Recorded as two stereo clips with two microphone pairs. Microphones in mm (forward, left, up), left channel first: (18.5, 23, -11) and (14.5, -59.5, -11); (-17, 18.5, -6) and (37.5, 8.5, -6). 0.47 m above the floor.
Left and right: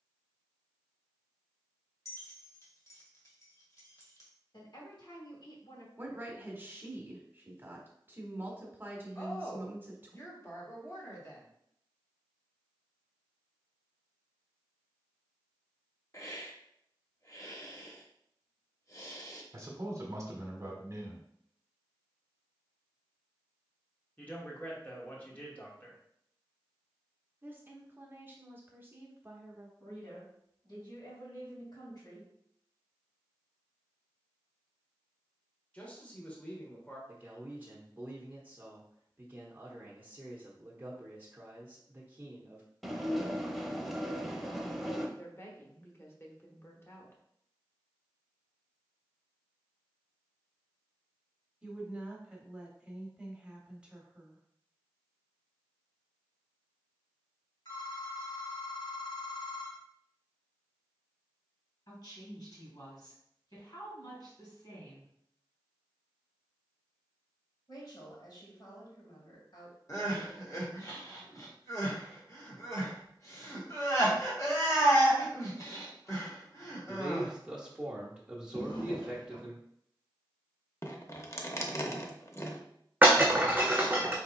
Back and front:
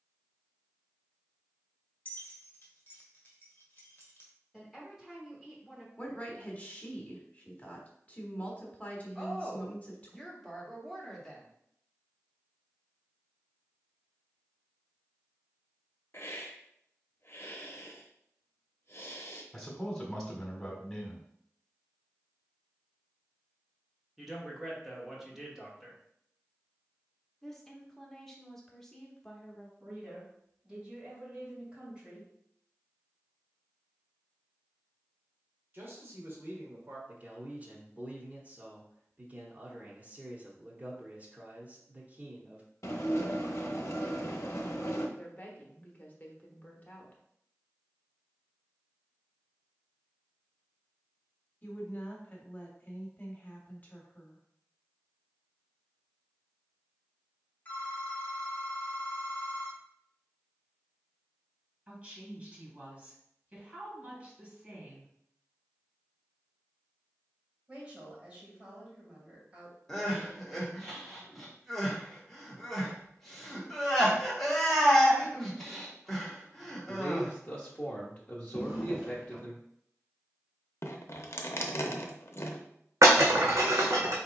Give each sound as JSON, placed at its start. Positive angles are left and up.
{"t": 2.0, "sound": "keys jangling", "azimuth_deg": 125, "distance_m": 1.4}
{"t": 4.5, "sound": "a woman speaking", "azimuth_deg": 75, "distance_m": 2.5}
{"t": 6.0, "sound": "a woman speaking", "azimuth_deg": -145, "distance_m": 1.3}
{"t": 9.2, "sound": "a woman speaking", "azimuth_deg": 90, "distance_m": 1.5}
{"t": 16.1, "sound": "a hiss", "azimuth_deg": 130, "distance_m": 0.8}
{"t": 19.5, "sound": "a man speaking", "azimuth_deg": -110, "distance_m": 1.3}
{"t": 24.2, "sound": "a man speaking", "azimuth_deg": 70, "distance_m": 1.2}
{"t": 27.4, "sound": "a woman speaking", "azimuth_deg": -115, "distance_m": 0.9}
{"t": 29.8, "sound": "a woman speaking", "azimuth_deg": 55, "distance_m": 2.5}
{"t": 35.7, "sound": "a man speaking", "azimuth_deg": 15, "distance_m": 1.1}
{"t": 37.1, "sound": "a man speaking", "azimuth_deg": -40, "distance_m": 0.9}
{"t": 42.8, "sound": "dishes clattering", "azimuth_deg": 180, "distance_m": 0.9}
{"t": 45.2, "sound": "a woman speaking", "azimuth_deg": 130, "distance_m": 1.0}
{"t": 51.6, "sound": "a woman speaking", "azimuth_deg": -160, "distance_m": 1.2}
{"t": 57.6, "sound": "a phone ringing", "azimuth_deg": 120, "distance_m": 2.0}
{"t": 61.9, "sound": "a woman speaking", "azimuth_deg": 55, "distance_m": 2.5}
{"t": 67.7, "sound": "a woman speaking", "azimuth_deg": 60, "distance_m": 2.5}
{"t": 69.9, "sound": "crying", "azimuth_deg": 90, "distance_m": 1.3}
{"t": 76.9, "sound": "a man speaking", "azimuth_deg": -160, "distance_m": 0.8}
{"t": 78.5, "sound": "a drawer", "azimuth_deg": 70, "distance_m": 2.5}
{"t": 80.8, "sound": "dripping", "azimuth_deg": 140, "distance_m": 0.6}
{"t": 83.0, "sound": "breaking glass", "azimuth_deg": -25, "distance_m": 1.7}